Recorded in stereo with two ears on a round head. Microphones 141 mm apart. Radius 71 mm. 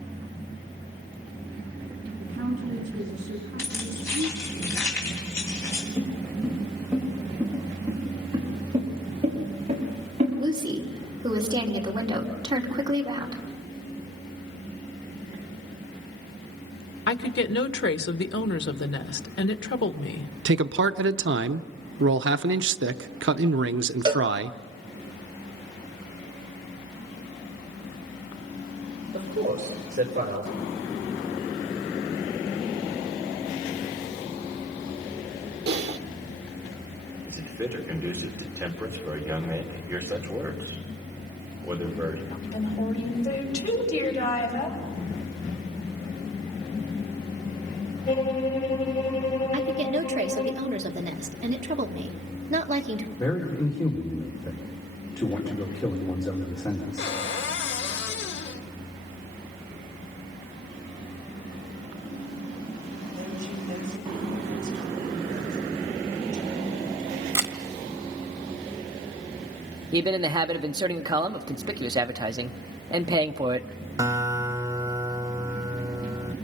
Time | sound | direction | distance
2.2 | a woman speaking | 80° right | 3.5 m
3.6 | keys jangling | 15° left (ahead or behind) | 6.5 m
6.0 | footsteps | 5° left (ahead or behind) | 8.5 m
10.4 | a woman speaking | 25° right (ahead or behind) | 3.5 m
17.1 | a woman speaking | 85° left | 1.2 m
20.4 | a man speaking | 80° right | 0.6 m
24.1 | a cowbell | 30° right (ahead or behind) | 1.4 m
29.1 | a man speaking | 50° right (ahead or behind) | 6 m
35.7 | typing on a keyboard | 70° right (ahead or behind) | 1.3 m
37.2 | a man speaking | 15° right (ahead or behind) | 3.5 m
42.3 | a woman speaking | 45° left (ahead or behind) | 7.5 m
48.1 | a violin | 45° left (ahead or behind) | 9.5 m
49.5 | a woman speaking | 45° right (ahead or behind) | 1.6 m
53.2 | a man speaking | 20° left (ahead or behind) | 3 m
57.0 | a cupboard door | 75° left (ahead or behind) | 2.5 m
63.1 | a woman speaking | 50° right (ahead or behind) | 8.5 m
67.3 | a camera shutter | 15° right (ahead or behind) | 1.3 m
69.9 | a man speaking | 25° right (ahead or behind) | 0.8 m
74.0 | a guitar | 25° right (ahead or behind) | 1.1 m